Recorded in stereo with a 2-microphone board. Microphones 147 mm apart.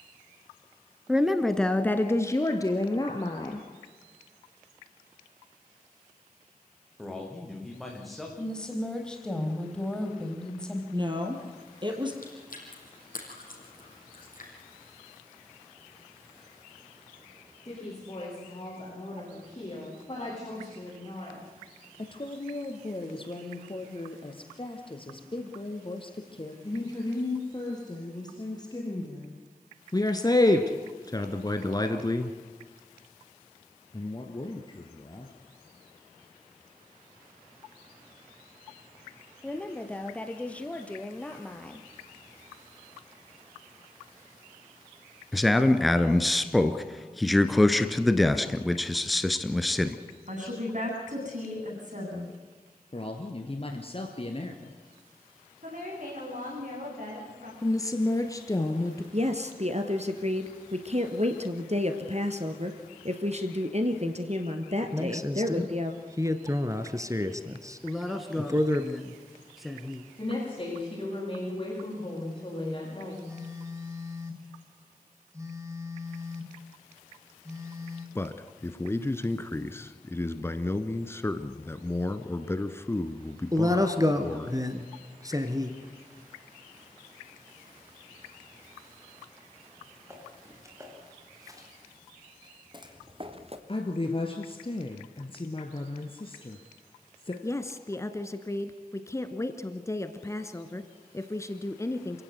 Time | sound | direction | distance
1.1 | a woman speaking | 5° right (ahead or behind) | 1.2 m
7.0 | a man speaking | centre (ahead or behind) | 6 m
8.4 | a woman speaking | 5° left (ahead or behind) | 4 m
10.9 | a woman speaking | 30° right (ahead or behind) | 3 m
12.2 | chewing | 65° left (ahead or behind) | 5.5 m
17.6 | a woman speaking | 25° left (ahead or behind) | 8.5 m
22.0 | a woman speaking | 35° left (ahead or behind) | 3 m
26.6 | a woman speaking | 25° left (ahead or behind) | 3.5 m
29.9 | a man speaking | 25° left (ahead or behind) | 1.2 m
33.9 | a man speaking | 30° left (ahead or behind) | 2 m
39.4 | a woman speaking | 10° left (ahead or behind) | 2 m
45.3 | a man speaking | centre (ahead or behind) | 1.2 m
50.3 | a woman speaking | 55° right (ahead or behind) | 9 m
52.9 | a man speaking | 40° left (ahead or behind) | 2 m
55.6 | a woman speaking | 60° right (ahead or behind) | 9 m
57.6 | a woman speaking | 20° left (ahead or behind) | 1.7 m
59.1 | a woman speaking | 50° right (ahead or behind) | 1.8 m
64.9 | a man speaking | 20° right (ahead or behind) | 1.4 m
67.8 | a man speaking | centre (ahead or behind) | 1.5 m
70.2 | a woman speaking | 30° left (ahead or behind) | 9.5 m
73.2 | a phone buzzing | 20° right (ahead or behind) | 4.5 m
78.2 | a man speaking | 15° left (ahead or behind) | 1.1 m
83.5 | a man speaking | 25° right (ahead or behind) | 1.8 m
89.8 | footsteps | 20° right (ahead or behind) | 7 m
93.7 | a woman speaking | 35° left (ahead or behind) | 1.8 m
97.4 | a woman speaking | 20° left (ahead or behind) | 1.3 m